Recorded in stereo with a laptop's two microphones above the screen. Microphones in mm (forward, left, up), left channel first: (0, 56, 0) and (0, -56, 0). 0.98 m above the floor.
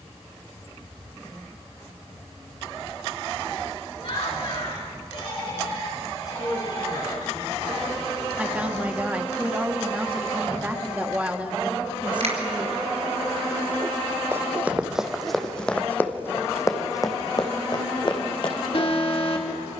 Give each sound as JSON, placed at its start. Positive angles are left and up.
{"t": 4.0, "sound": "laughter", "side_deg": 55, "distance_m": 9.5}
{"t": 6.3, "sound": "a man speaking", "side_deg": 35, "distance_m": 8.0}
{"t": 8.4, "sound": "a woman speaking", "side_deg": -10, "distance_m": 1.5}
{"t": 12.2, "sound": "a finger snap", "side_deg": -75, "distance_m": 5.0}
{"t": 14.3, "sound": "running footsteps", "side_deg": -20, "distance_m": 2.5}
{"t": 18.7, "sound": "an alarm", "side_deg": 60, "distance_m": 3.0}